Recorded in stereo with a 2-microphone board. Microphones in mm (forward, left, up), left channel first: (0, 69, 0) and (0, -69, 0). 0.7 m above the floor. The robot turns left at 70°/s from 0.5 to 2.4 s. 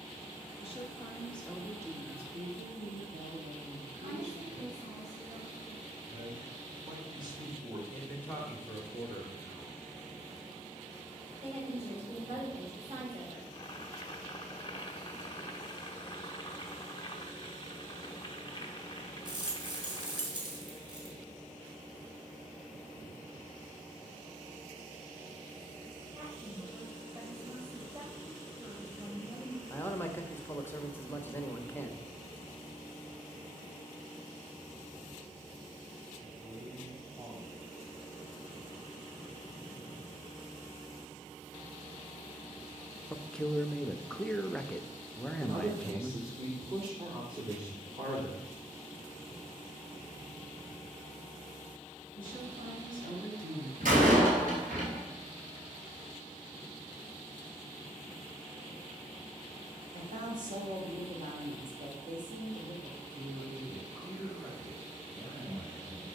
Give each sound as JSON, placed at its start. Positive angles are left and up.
{"t": 0.6, "sound": "a woman speaking", "azimuth_deg": 60, "distance_m": 1.9}
{"t": 4.0, "sound": "a woman speaking", "side_deg": -50, "distance_m": 2.5}
{"t": 6.1, "sound": "a man speaking", "side_deg": -30, "distance_m": 2.5}
{"t": 7.9, "sound": "a man speaking", "side_deg": 15, "distance_m": 1.6}
{"t": 11.4, "sound": "a woman speaking", "side_deg": -50, "distance_m": 3.0}
{"t": 13.5, "sound": "boiling", "side_deg": 35, "distance_m": 0.8}
{"t": 19.2, "sound": "a rattle", "side_deg": -30, "distance_m": 1.4}
{"t": 26.1, "sound": "a woman speaking", "side_deg": -20, "distance_m": 3.0}
{"t": 29.7, "sound": "a man speaking", "side_deg": 15, "distance_m": 0.9}
{"t": 36.2, "sound": "a man speaking", "side_deg": -35, "distance_m": 3.5}
{"t": 43.1, "sound": "a man speaking", "side_deg": 5, "distance_m": 0.6}
{"t": 45.4, "sound": "a man speaking", "side_deg": -45, "distance_m": 1.9}
{"t": 52.1, "sound": "a woman speaking", "side_deg": -80, "distance_m": 4.0}
{"t": 53.8, "sound": "a door slam", "side_deg": -80, "distance_m": 3.0}
{"t": 59.9, "sound": "a woman speaking", "side_deg": -65, "distance_m": 2.0}
{"t": 62.8, "sound": "a man speaking", "side_deg": -70, "distance_m": 4.0}